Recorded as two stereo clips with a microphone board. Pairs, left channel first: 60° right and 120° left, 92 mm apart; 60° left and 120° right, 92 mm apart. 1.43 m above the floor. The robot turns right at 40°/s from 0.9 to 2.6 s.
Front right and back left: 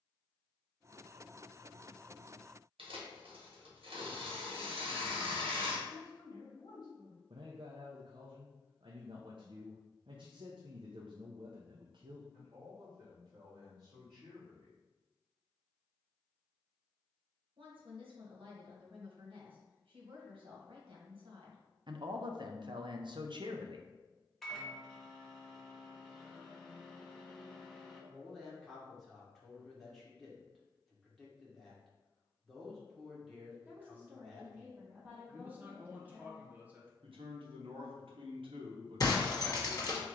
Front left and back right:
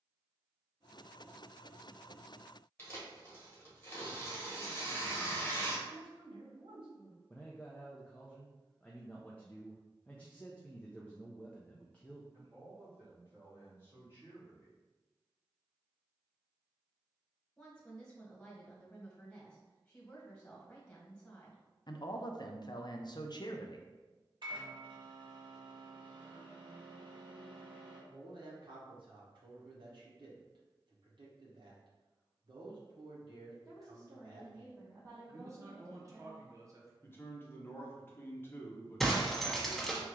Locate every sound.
2.8 s tearing paper: 125° left, 1.3 m
5.9 s a man speaking: 100° right, 1.3 m
7.3 s a man speaking: 130° left, 0.5 m
12.3 s a man speaking: 170° left, 1.9 m
17.6 s a woman speaking: 140° left, 1.7 m
21.9 s a man speaking: 95° left, 0.6 m
24.4 s a microwave: 145° right, 1.1 m
28.1 s a man speaking: 150° right, 1.5 m
33.6 s a woman speaking: 170° right, 1.9 m
35.3 s a man speaking: 170° right, 1.0 m
37.0 s a man speaking: 125° left, 0.9 m
39.0 s breaking glass: 30° right, 1.2 m